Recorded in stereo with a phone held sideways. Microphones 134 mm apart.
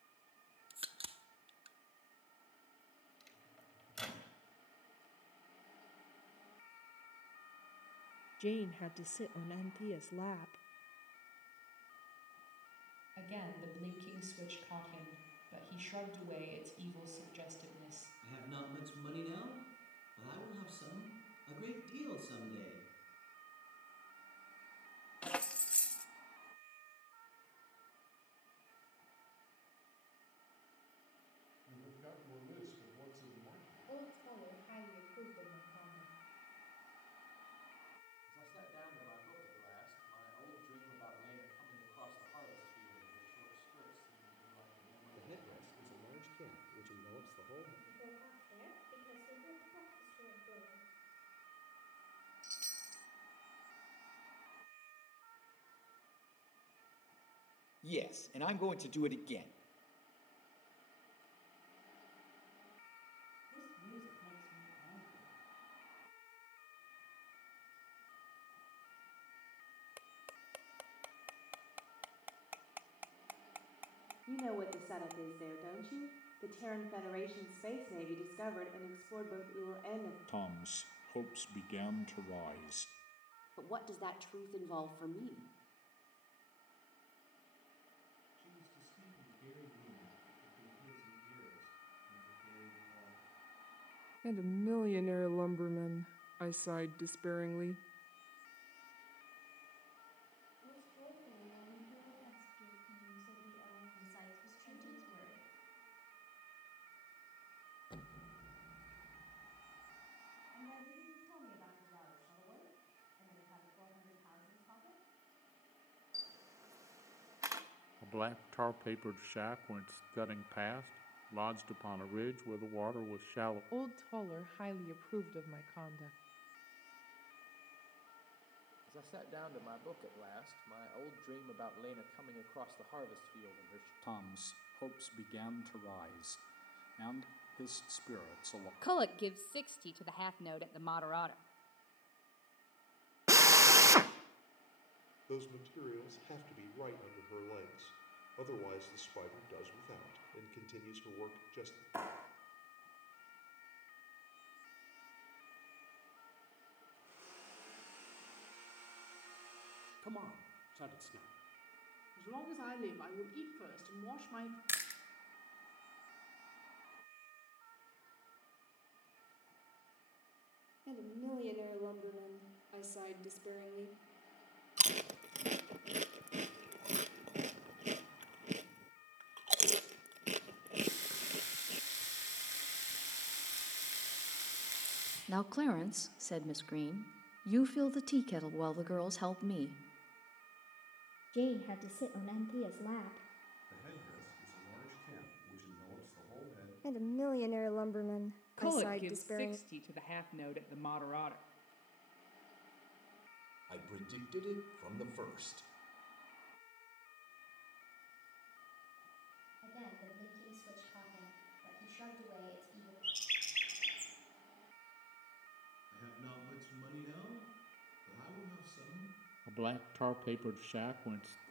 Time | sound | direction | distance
0.7 | a crack | 45° right (ahead or behind) | 0.9 m
3.2 | a microwave | 5° left (ahead or behind) | 4 m
8.4 | a woman speaking | 65° left (ahead or behind) | 0.5 m
13.2 | a woman speaking | 65° right (ahead or behind) | 6 m
18.2 | a man speaking | 45° right (ahead or behind) | 8 m
25.2 | keys jangling | 10° left (ahead or behind) | 0.7 m
31.7 | a man speaking | 25° right (ahead or behind) | 6.5 m
33.9 | a woman speaking | 75° left (ahead or behind) | 4.5 m
38.3 | a man speaking | 35° left (ahead or behind) | 9 m
45.2 | a man speaking | 60° right (ahead or behind) | 3 m
47.9 | a woman speaking | 65° right (ahead or behind) | 4.5 m
52.4 | a chime | 70° right (ahead or behind) | 0.9 m
57.8 | a man speaking | 60° left (ahead or behind) | 1.4 m
63.5 | a woman speaking | 30° left (ahead or behind) | 9.5 m
70.0 | cutlery clinking | 15° right (ahead or behind) | 0.6 m
74.3 | a woman speaking | 10° left (ahead or behind) | 2.5 m
80.3 | a man speaking | 65° left (ahead or behind) | 1.2 m
83.6 | a woman speaking | 40° left (ahead or behind) | 2 m
88.4 | a man speaking | 65° right (ahead or behind) | 7 m
94.2 | a woman speaking | 10° right (ahead or behind) | 0.6 m
100.6 | a woman speaking | 60° left (ahead or behind) | 6.5 m
104.0 | a woman speaking | 25° left (ahead or behind) | 7.5 m
107.9 | an explosion | 35° left (ahead or behind) | 1.0 m
110.5 | a woman speaking | 20° right (ahead or behind) | 6.5 m
116.1 | a camera shutter | 25° right (ahead or behind) | 1.4 m
118.0 | a man speaking | 15° right (ahead or behind) | 0.7 m
123.7 | a woman speaking | 5° right (ahead or behind) | 0.7 m
128.9 | a man speaking | 35° right (ahead or behind) | 1.7 m
134.0 | a man speaking | 30° left (ahead or behind) | 1.4 m
138.8 | a woman speaking | 35° left (ahead or behind) | 0.7 m
143.3 | a drill | 25° right (ahead or behind) | 0.7 m
145.3 | a man speaking | 60° left (ahead or behind) | 3 m
151.9 | a clap | 20° right (ahead or behind) | 2.5 m
156.9 | a blender | 15° right (ahead or behind) | 7 m
160.0 | a man speaking | 45° right (ahead or behind) | 2 m
162.2 | a woman speaking | 10° left (ahead or behind) | 3 m
164.7 | chewing | 15° right (ahead or behind) | 2.5 m
170.9 | a woman speaking | 55° right (ahead or behind) | 3.5 m
174.8 | chewing | 65° right (ahead or behind) | 0.7 m
180.8 | frying | 25° right (ahead or behind) | 8 m
185.3 | a woman speaking | centre (ahead or behind) | 1.2 m
191.3 | a woman speaking | 60° left (ahead or behind) | 1.6 m
193.7 | a man speaking | 20° right (ahead or behind) | 8 m
196.8 | a woman speaking | 20° left (ahead or behind) | 0.5 m
198.6 | a woman speaking | 75° left (ahead or behind) | 1.0 m
203.7 | a man speaking | 40° right (ahead or behind) | 3.5 m
209.6 | a woman speaking | 25° right (ahead or behind) | 6.5 m
213.0 | a bird | 85° left | 3.5 m
215.9 | a man speaking | 30° right (ahead or behind) | 9.5 m
219.5 | a man speaking | 55° right (ahead or behind) | 0.8 m